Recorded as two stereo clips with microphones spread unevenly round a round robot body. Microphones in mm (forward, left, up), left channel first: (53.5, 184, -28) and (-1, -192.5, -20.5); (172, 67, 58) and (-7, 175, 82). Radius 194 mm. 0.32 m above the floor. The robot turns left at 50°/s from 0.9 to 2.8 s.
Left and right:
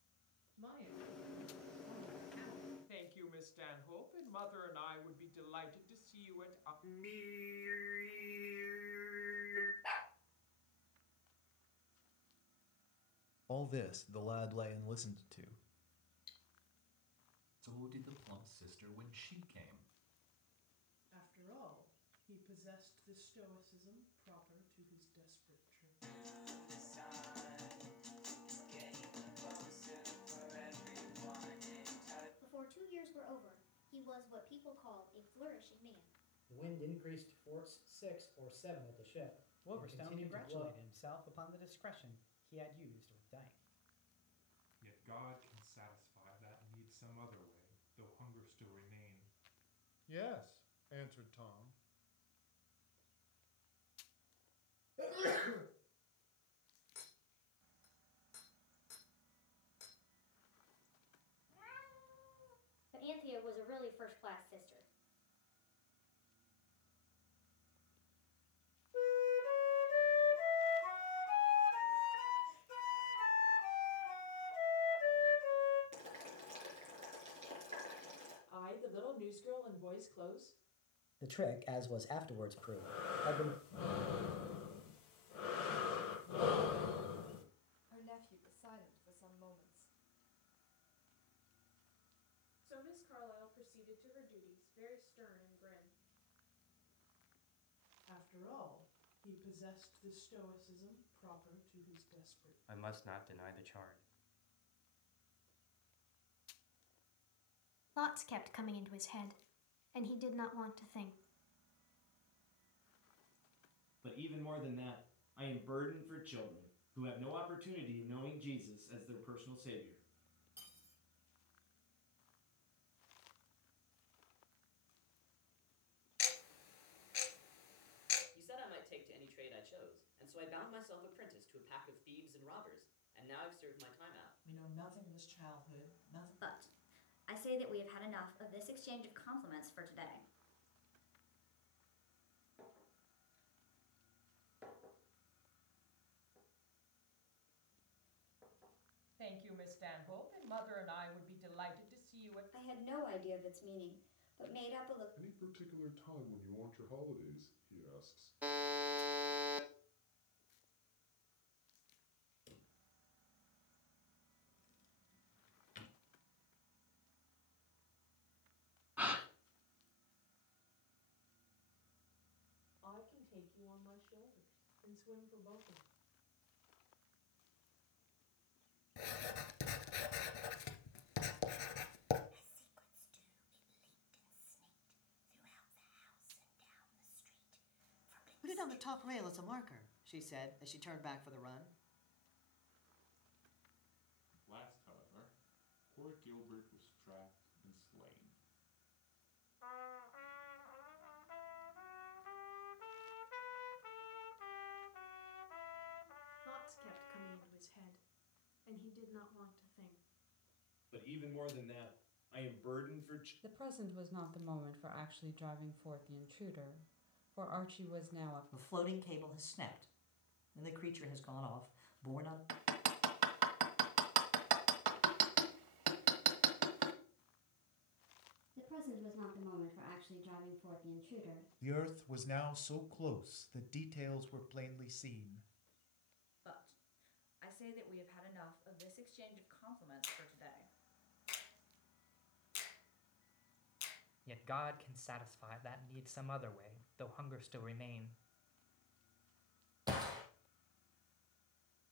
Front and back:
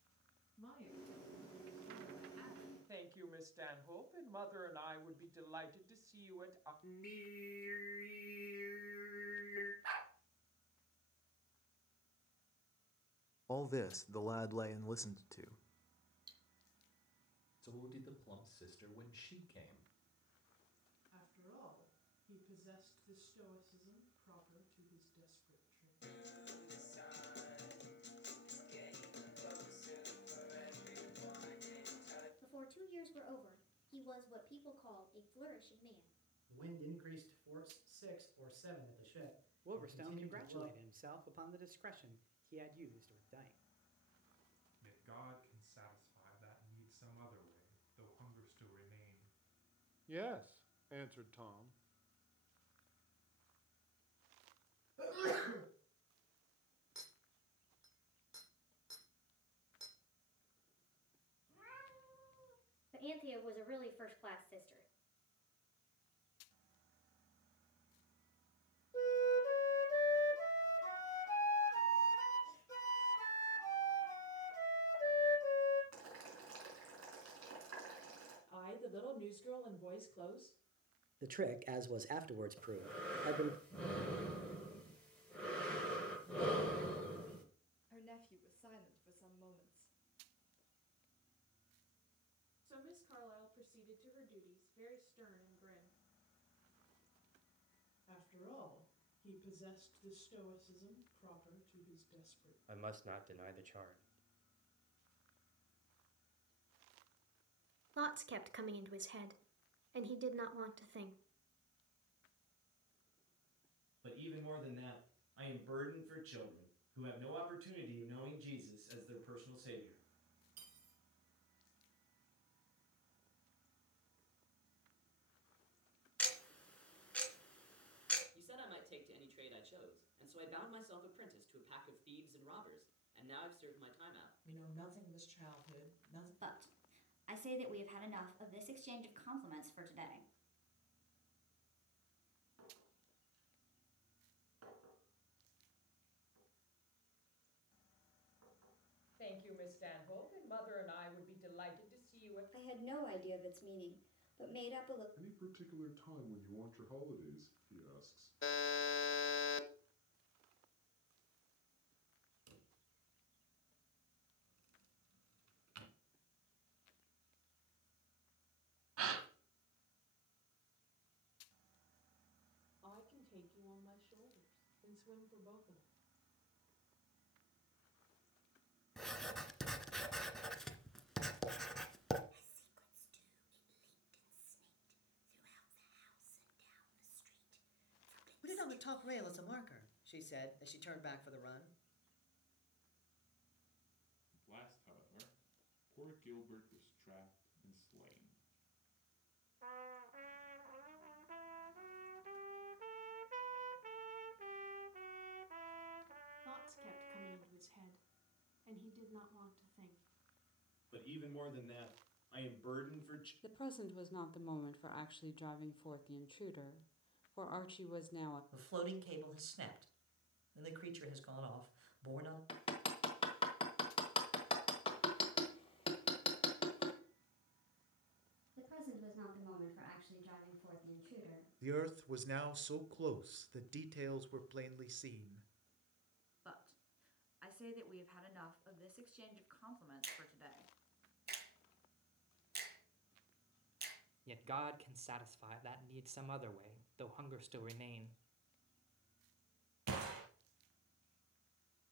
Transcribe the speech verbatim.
Maya. Thank you, Miss Stanhope, and Mother and I would be delighted to see you at... Uh, All this the lad lay and listened to. So did the plump sister when she came. After all, he possessed the stoicism proper to his desperate journey. The sun is getting closer for everyone in touch. Before two years were over, he was what people call a flourishing man. The wind increased to force six or seven at the ship. Wolverstone congratulated himself upon the discretion he had used with Dyke. If God can satisfy that need some other way, though hunger still remain. Yes, answered Tom. But Anthea was a really first-class sister. I, the little newsgirl in boys' clothes? The trick, as was afterwards proved, had been... Her nephew was silent for some moments. So Miss Carlyle proceeded to her duties, very stern and grim. After all, he possessed the stoicism proper to his desperate... I must not deny the charge. Thoughts kept coming into his head, and he did not want to think. But even more than that, I am burdened for children who have no opportunity of knowing Jesus as their personal Savior. You said I might take to any trade I chose, and so I bound myself apprentice to a pack of thieves and robbers, and now I've served my time out. We know nothing of his childhood, nothing... But I say that we have had enough of this exchange of compliments for today. Thank you, Miss Stanhope, and Mother and I would be delighted to see you at... I had no idea of its meaning, but made up a look... Any particular time when you want your holidays, he asks. I can take you on my shoulders and swim for both of us. The secrets do be leaked and snaked throughout the house and down the street. Put it on the top rail as a marker, she said, as she turned back for the run. At last, however, poor Gilbert was trapped and slain. Thoughts kept coming into his head, and he did not want to think. But even more than that, I am burdened for... Ch- the present was not the moment for actually driving forth the intruder, for Archie was now up. The floating cable has snapped, and the creature has gone off, borne on... The present was not the moment for actually driving forth the intruder. The earth was now so close that details were plainly seen. But I say that we have had enough of this exchange of compliments for today. Yet God can satisfy that need some other way, though hunger still remain.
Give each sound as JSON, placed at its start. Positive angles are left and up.
{"t": 0.6, "sound": "a woman speaking", "azimuth_deg": -115, "distance_m": 4.5}
{"t": 2.9, "sound": "a woman speaking", "azimuth_deg": 70, "distance_m": 3.0}
{"t": 6.8, "sound": "singing", "azimuth_deg": 20, "distance_m": 3.0}
{"t": 9.8, "sound": "a dog barking", "azimuth_deg": 170, "distance_m": 3.0}
{"t": 13.5, "sound": "a man speaking", "azimuth_deg": 25, "distance_m": 1.0}
{"t": 16.3, "sound": "cutlery clinking", "azimuth_deg": 75, "distance_m": 3.5}
{"t": 17.6, "sound": "a man speaking", "azimuth_deg": -80, "distance_m": 1.7}
{"t": 21.1, "sound": "a woman speaking", "azimuth_deg": -165, "distance_m": 5.0}
{"t": 26.0, "sound": "a guitar", "azimuth_deg": -5, "distance_m": 1.5}
{"t": 32.4, "sound": "a woman speaking", "azimuth_deg": 35, "distance_m": 6.5}
{"t": 36.5, "sound": "a man speaking", "azimuth_deg": 160, "distance_m": 5.0}
{"t": 39.6, "sound": "a man speaking", "azimuth_deg": 140, "distance_m": 1.4}
{"t": 44.8, "sound": "a man speaking", "azimuth_deg": -170, "distance_m": 2.5}
{"t": 50.1, "sound": "a man speaking", "azimuth_deg": 60, "distance_m": 1.0}
{"t": 55.0, "sound": "a sneeze", "azimuth_deg": -170, "distance_m": 4.5}
{"t": 57.0, "sound": "a clink", "azimuth_deg": 65, "distance_m": 9.0}
{"t": 61.5, "sound": "a cat meowing", "azimuth_deg": 65, "distance_m": 9.0}
{"t": 62.9, "sound": "a woman speaking", "azimuth_deg": 50, "distance_m": 8.0}
{"t": 68.9, "sound": "a flute", "azimuth_deg": 45, "distance_m": 7.5}
{"t": 75.9, "sound": "boiling", "azimuth_deg": -175, "distance_m": 4.5}
{"t": 78.5, "sound": "a woman speaking", "azimuth_deg": 35, "distance_m": 7.0}
{"t": 81.2, "sound": "a man speaking", "azimuth_deg": 150, "distance_m": 1.1}
{"t": 82.6, "sound": "breathing", "azimuth_deg": 55, "distance_m": 7.5}
{"t": 87.9, "sound": "a woman speaking", "azimuth_deg": 55, "distance_m": 8.0}
{"t": 92.7, "sound": "a woman speaking", "azimuth_deg": 80, "distance_m": 5.5}
{"t": 98.1, "sound": "a woman speaking", "azimuth_deg": 25, "distance_m": 6.0}
{"t": 102.7, "sound": "a man speaking", "azimuth_deg": 95, "distance_m": 2.0}
{"t": 108.0, "sound": "a woman speaking", "azimuth_deg": 120, "distance_m": 1.5}
{"t": 114.0, "sound": "a man speaking", "azimuth_deg": 175, "distance_m": 3.0}
{"t": 120.6, "sound": "cutlery clinking", "azimuth_deg": 175, "distance_m": 5.0}
{"t": 126.2, "sound": "ticking", "azimuth_deg": 55, "distance_m": 4.0}
{"t": 128.3, "sound": "a man speaking", "azimuth_deg": 85, "distance_m": 5.5}
{"t": 134.4, "sound": "a woman speaking", "azimuth_deg": 30, "distance_m": 8.0}
{"t": 136.4, "sound": "a woman speaking", "azimuth_deg": 90, "distance_m": 4.5}
{"t": 142.6, "sound": "a clink", "azimuth_deg": 175, "distance_m": 2.5}
{"t": 149.2, "sound": "a woman speaking", "azimuth_deg": -75, "distance_m": 2.0}
{"t": 152.5, "sound": "a woman speaking", "azimuth_deg": 35, "distance_m": 7.0}
{"t": 155.2, "sound": "a man speaking", "azimuth_deg": 70, "distance_m": 6.0}
{"t": 158.4, "sound": "a buzzer", "azimuth_deg": -10, "distance_m": 1.2}
{"t": 162.5, "sound": "a drawer", "azimuth_deg": 155, "distance_m": 2.0}
{"t": 169.0, "sound": "a gasp", "azimuth_deg": 175, "distance_m": 1.5}
{"t": 172.8, "sound": "a woman speaking", "azimuth_deg": 75, "distance_m": 6.5}
{"t": 179.0, "sound": "writing", "azimuth_deg": 55, "distance_m": 1.9}
{"t": 182.3, "sound": "whispering", "azimuth_deg": 175, "distance_m": 1.6}
{"t": 188.4, "sound": "a man speaking", "azimuth_deg": -5, "distance_m": 2.0}
{"t": 194.3, "sound": "a man speaking", "azimuth_deg": 25, "distance_m": 7.5}
{"t": 199.6, "sound": "a trumpet", "azimuth_deg": 100, "distance_m": 1.2}
{"t": 206.4, "sound": "a woman speaking", "azimuth_deg": 85, "distance_m": 3.5}
{"t": 210.9, "sound": "a man speaking", "azimuth_deg": 35, "distance_m": 6.5}
{"t": 213.4, "sound": "a woman speaking", "azimuth_deg": -30, "distance_m": 1.2}
{"t": 218.5, "sound": "a man speaking", "azimuth_deg": 165, "distance_m": 2.5}
{"t": 222.5, "sound": "hammering", "azimuth_deg": -85, "distance_m": 1.3}
{"t": 228.6, "sound": "a woman speaking", "azimuth_deg": -175, "distance_m": 3.0}
{"t": 231.6, "sound": "a man speaking", "azimuth_deg": 145, "distance_m": 1.2}
{"t": 236.4, "sound": "a woman speaking", "azimuth_deg": 65, "distance_m": 4.5}
{"t": 240.0, "sound": "a finger snap", "azimuth_deg": 100, "distance_m": 2.5}
{"t": 244.3, "sound": "a man speaking", "azimuth_deg": 165, "distance_m": 1.1}
{"t": 249.9, "sound": "a gunshot", "azimuth_deg": 180, "distance_m": 3.0}